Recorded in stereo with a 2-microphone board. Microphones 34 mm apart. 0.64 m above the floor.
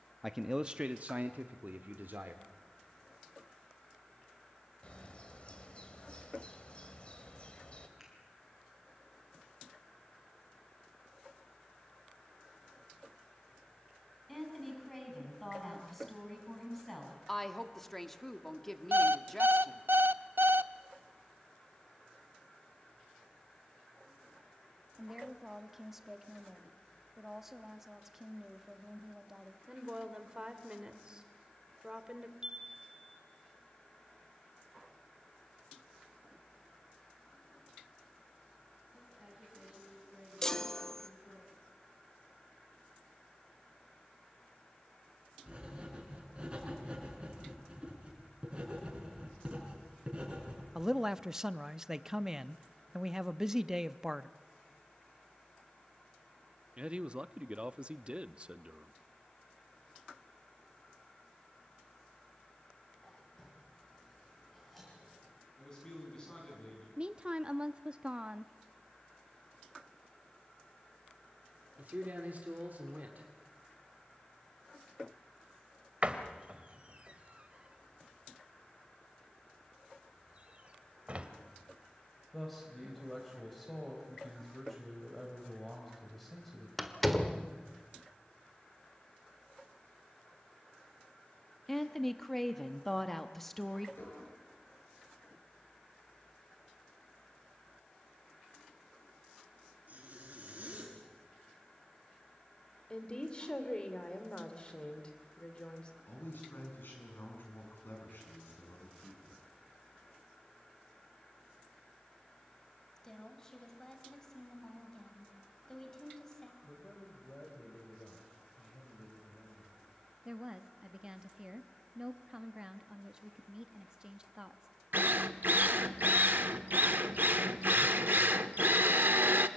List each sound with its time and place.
0.2 s a man speaking: centre (ahead or behind), 0.6 m; by 2.4 s 70° right (ahead or behind), 1.5 m
4.8 s a bird: 30° left (ahead or behind), 1.9 m
8.0 s a finger snap: 10° right (ahead or behind), 8 m
14.3 s a woman speaking: 5° left (ahead or behind), 7 m
17.3 s a woman speaking: 10° left (ahead or behind), 1.6 m
18.9 s an alarm clock: 85° right, 0.6 m
25.0 s a woman speaking: 10° right (ahead or behind), 1.3 m
29.7 s a woman speaking: 25° right (ahead or behind), 2 m
32.4 s a chime: 20° right (ahead or behind), 1.4 m
38.9 s a woman speaking: 15° right (ahead or behind), 4.5 m
40.4 s a chime: 20° left (ahead or behind), 0.8 m
45.5 s writing: 30° right (ahead or behind), 5.5 m
50.8 s a man speaking: 15° right (ahead or behind), 0.5 m
56.8 s a man speaking: 30° right (ahead or behind), 0.6 m
63.0 s a squeak: 5° left (ahead or behind), 9 m
65.6 s a man speaking: 20° left (ahead or behind), 6.5 m
67.0 s a woman speaking: 30° right (ahead or behind), 0.6 m
71.8 s a man speaking: 50° right (ahead or behind), 2 m
76.0 s a door slam: 40° right (ahead or behind), 1.7 m
82.3 s a man speaking: centre (ahead or behind), 4 m
86.8 s a door slam: centre (ahead or behind), 1.5 m
91.7 s a woman speaking: 10° left (ahead or behind), 1.0 m
94.0 s dishes clattering: 85° left, 7 m
99.9 s a zipper: 45° right (ahead or behind), 7 m
102.9 s a woman speaking: 30° left (ahead or behind), 2.5 m
106.1 s a man speaking: 80° left, 6.5 m
113.0 s a woman speaking: 15° left (ahead or behind), 3 m
116.6 s a man speaking: 35° left (ahead or behind), 3.5 m
120.2 s a woman speaking: 20° right (ahead or behind), 0.9 m
124.9 s a drill: 75° right (ahead or behind), 0.7 m